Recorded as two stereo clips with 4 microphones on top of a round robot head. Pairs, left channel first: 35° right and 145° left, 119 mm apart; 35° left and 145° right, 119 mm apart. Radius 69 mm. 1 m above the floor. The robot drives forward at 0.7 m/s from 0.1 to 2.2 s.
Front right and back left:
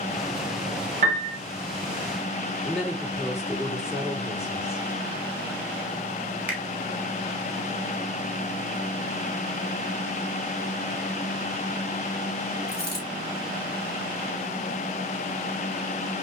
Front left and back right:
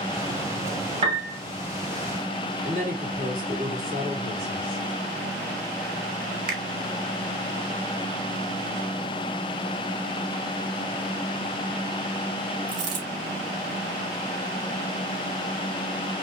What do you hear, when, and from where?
1.0 s a piano: 170° left, 1.2 m
2.6 s a woman speaking: 130° right, 2.5 m
6.5 s a finger snap: 140° right, 1.3 m
12.7 s a dropped coin: 120° right, 2 m